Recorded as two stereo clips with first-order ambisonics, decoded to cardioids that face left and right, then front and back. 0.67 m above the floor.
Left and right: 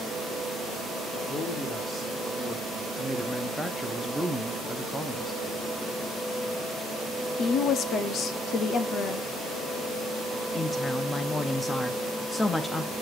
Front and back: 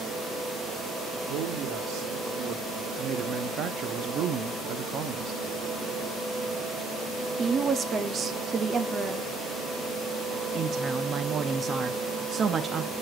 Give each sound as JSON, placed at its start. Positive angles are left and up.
{"t": 1.3, "sound": "a man speaking", "azimuth_deg": 160, "distance_m": 1.6}
{"t": 3.0, "sound": "a man speaking", "azimuth_deg": 175, "distance_m": 0.9}
{"t": 7.4, "sound": "a woman speaking", "azimuth_deg": 125, "distance_m": 0.8}
{"t": 10.6, "sound": "a woman speaking", "azimuth_deg": 160, "distance_m": 0.5}